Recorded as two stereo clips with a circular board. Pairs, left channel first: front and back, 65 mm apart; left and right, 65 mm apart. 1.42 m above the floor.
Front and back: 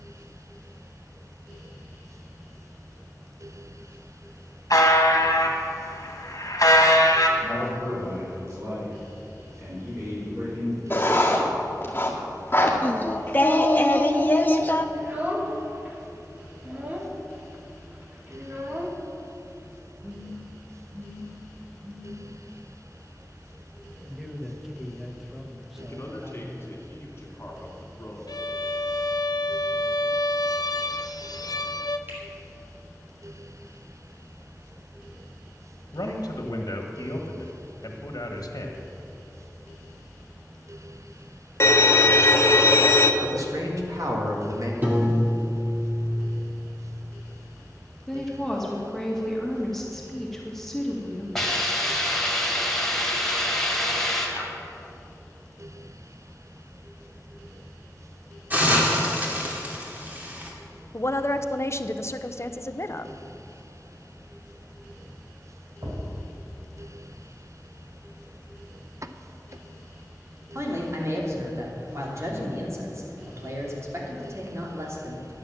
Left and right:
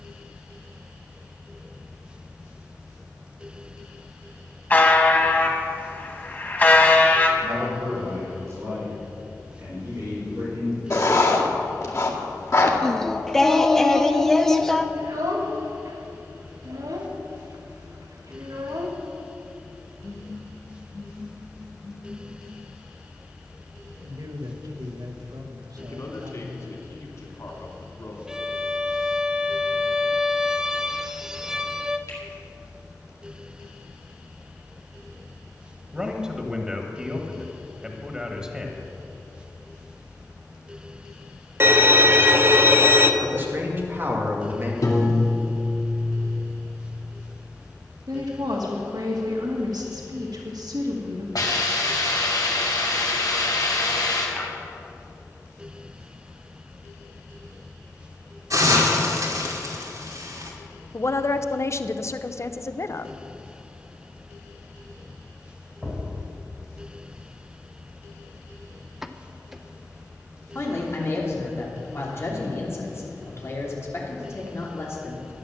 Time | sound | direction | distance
4.7 | a buzzer | 25° left | 1.8 m
7.4 | a man speaking | 135° right | 5.5 m
10.9 | writing | 60° left | 2 m
12.8 | singing | 15° left | 0.8 m
14.9 | a child speaking | 115° right | 2.5 m
20.0 | a phone buzzing | 175° right | 4.5 m
24.0 | a man speaking | 95° right | 1.6 m
25.8 | a man speaking | 50° left | 3 m
28.3 | a violin | 10° right | 0.6 m
32.1 | a finger snap | 125° left | 5 m
35.9 | a man speaking | 10° right | 1.4 m
41.6 | a violin | 45° right | 0.9 m
43.2 | a man speaking | 145° right | 2 m
44.8 | a piano | 120° left | 2.5 m
48.1 | a woman speaking | 85° right | 2 m
51.4 | a hiss | 85° left | 3 m
54.4 | breaking glass | 165° right | 3.5 m
58.5 | a hiss | 115° right | 2.5 m
60.9 | a woman speaking | 45° left | 0.7 m
65.8 | a thud | straight behind | 3.5 m
69.0 | a pop | 175° right | 0.6 m
70.5 | a man speaking | 140° left | 3 m